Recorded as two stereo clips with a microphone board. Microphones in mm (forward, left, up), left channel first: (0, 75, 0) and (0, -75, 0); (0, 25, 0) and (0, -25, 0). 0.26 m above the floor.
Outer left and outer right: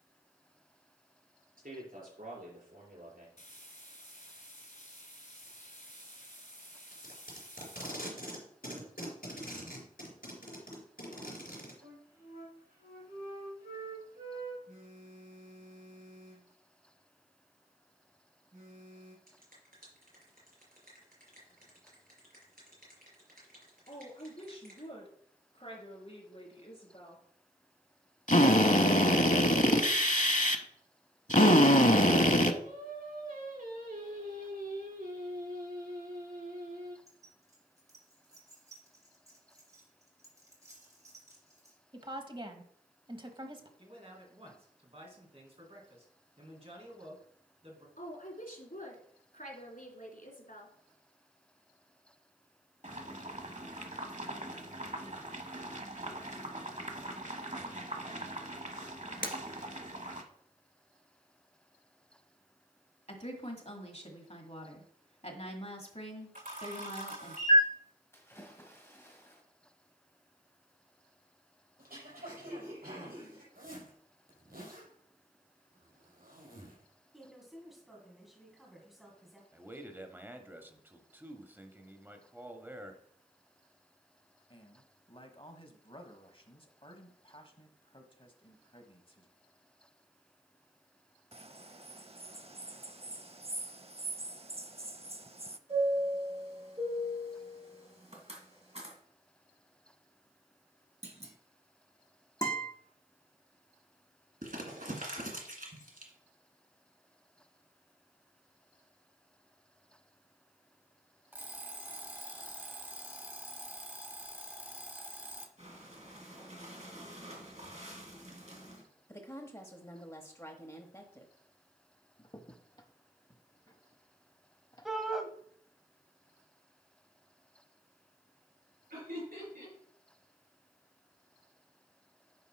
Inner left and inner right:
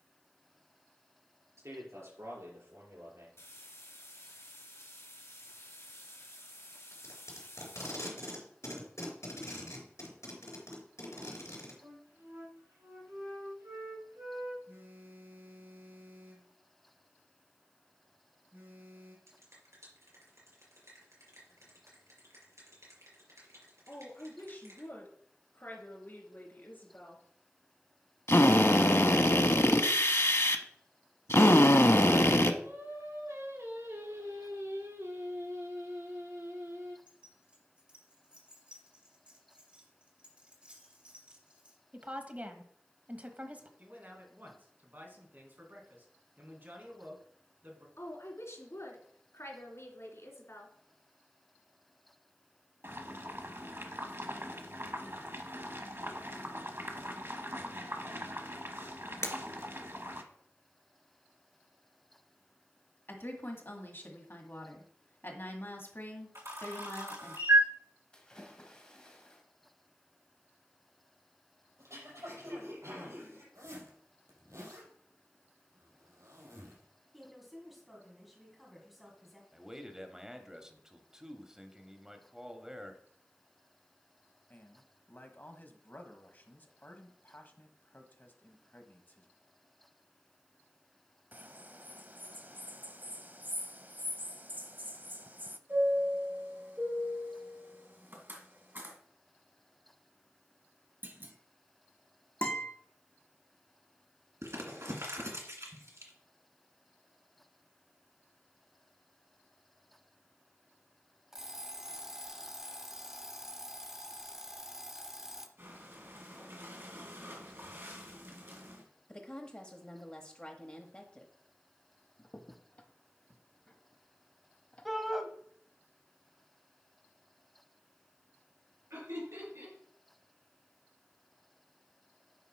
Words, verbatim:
Stated thus broadly, the formula may Oh, I wish you would, cried the relieved Lady Isabel. He paused again, and took from his... He went out at once to buy some things for breakfast, and when Johnny awoke, the... Oh, I wish you would, cried the relieved Lady Isabel. At three points only should we find water. At Nine Mile Spring, Thirty Mile, and... I waited at my address until two, thinking he might fall there. And, like all his brother Russians, ardent, passionate protest in pregnancy. But the contrast was nonetheless striking and effective.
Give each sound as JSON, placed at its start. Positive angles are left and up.
{"t": 1.6, "sound": "a man speaking", "side_deg": -70, "distance_m": 5.0}
{"t": 3.4, "sound": "frying", "side_deg": 60, "distance_m": 2.5}
{"t": 6.9, "sound": "tape being pulled", "side_deg": 75, "distance_m": 3.5}
{"t": 11.8, "sound": "a flute", "side_deg": -80, "distance_m": 4.5}
{"t": 14.7, "sound": "a phone buzzing", "side_deg": -50, "distance_m": 3.5}
{"t": 19.3, "sound": "a finger snap", "side_deg": -75, "distance_m": 5.0}
{"t": 23.9, "sound": "a woman speaking", "side_deg": 40, "distance_m": 3.5}
{"t": 28.3, "sound": "a drill", "side_deg": 60, "distance_m": 0.8}
{"t": 32.6, "sound": "singing", "side_deg": -75, "distance_m": 5.5}
{"t": 37.1, "sound": "keys jangling", "side_deg": -20, "distance_m": 3.0}
{"t": 41.9, "sound": "a woman speaking", "side_deg": -35, "distance_m": 1.2}
{"t": 43.8, "sound": "a man speaking", "side_deg": -40, "distance_m": 3.0}
{"t": 48.0, "sound": "a woman speaking", "side_deg": 65, "distance_m": 2.5}
{"t": 52.8, "sound": "boiling", "side_deg": -50, "distance_m": 1.1}
{"t": 59.2, "sound": "breaking glass", "side_deg": 70, "distance_m": 1.7}
{"t": 63.1, "sound": "a woman speaking", "side_deg": 45, "distance_m": 1.8}
{"t": 66.3, "sound": "a camera shutter", "side_deg": -65, "distance_m": 6.0}
{"t": 68.1, "sound": "a splash", "side_deg": 15, "distance_m": 2.0}
{"t": 71.8, "sound": "throat clearing", "side_deg": -80, "distance_m": 6.0}
{"t": 73.5, "sound": "a zipper", "side_deg": -85, "distance_m": 4.0}
{"t": 77.1, "sound": "a woman speaking", "side_deg": 0, "distance_m": 2.5}
{"t": 79.5, "sound": "a man speaking", "side_deg": -15, "distance_m": 1.0}
{"t": 84.5, "sound": "a man speaking", "side_deg": 40, "distance_m": 1.2}
{"t": 91.3, "sound": "a bird", "side_deg": -40, "distance_m": 0.5}
{"t": 95.7, "sound": "a chime", "side_deg": -45, "distance_m": 2.0}
{"t": 101.0, "sound": "a clunk", "side_deg": -45, "distance_m": 1.3}
{"t": 102.4, "sound": "a guitar", "side_deg": 25, "distance_m": 3.0}
{"t": 104.4, "sound": "crumpling", "side_deg": -65, "distance_m": 1.8}
{"t": 111.3, "sound": "an alarm clock", "side_deg": -10, "distance_m": 0.9}
{"t": 115.6, "sound": "breathing", "side_deg": -50, "distance_m": 2.5}
{"t": 119.1, "sound": "a woman speaking", "side_deg": 20, "distance_m": 1.0}
{"t": 122.2, "sound": "a crack", "side_deg": 25, "distance_m": 0.8}
{"t": 124.8, "sound": "a shout", "side_deg": -5, "distance_m": 1.2}
{"t": 128.9, "sound": "laughter", "side_deg": -70, "distance_m": 4.5}